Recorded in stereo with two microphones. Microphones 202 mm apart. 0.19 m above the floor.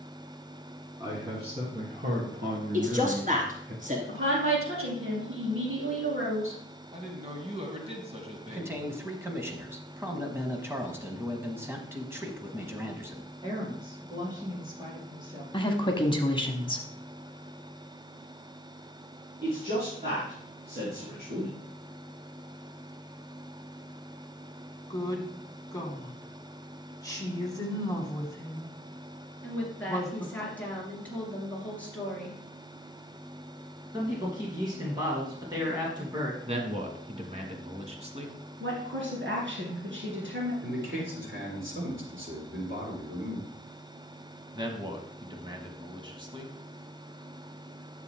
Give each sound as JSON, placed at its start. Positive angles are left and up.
{"t": 1.0, "sound": "a man speaking", "side_deg": -15, "distance_m": 1.9}
{"t": 2.7, "sound": "a man speaking", "side_deg": -40, "distance_m": 2.5}
{"t": 4.1, "sound": "a woman speaking", "side_deg": -75, "distance_m": 4.5}
{"t": 6.9, "sound": "a man speaking", "side_deg": -30, "distance_m": 1.5}
{"t": 8.5, "sound": "a man speaking", "side_deg": -10, "distance_m": 1.1}
{"t": 13.4, "sound": "a woman speaking", "side_deg": -20, "distance_m": 4.5}
{"t": 15.5, "sound": "a woman speaking", "side_deg": 25, "distance_m": 1.0}
{"t": 19.4, "sound": "a man speaking", "side_deg": -45, "distance_m": 3.5}
{"t": 24.9, "sound": "a woman speaking", "side_deg": 15, "distance_m": 1.9}
{"t": 29.4, "sound": "a woman speaking", "side_deg": 5, "distance_m": 3.0}
{"t": 33.9, "sound": "a man speaking", "side_deg": -20, "distance_m": 3.0}
{"t": 36.5, "sound": "a man speaking", "side_deg": -30, "distance_m": 1.4}
{"t": 38.6, "sound": "a woman speaking", "side_deg": -60, "distance_m": 2.5}
{"t": 40.6, "sound": "a man speaking", "side_deg": -65, "distance_m": 4.0}
{"t": 44.5, "sound": "a man speaking", "side_deg": -20, "distance_m": 1.1}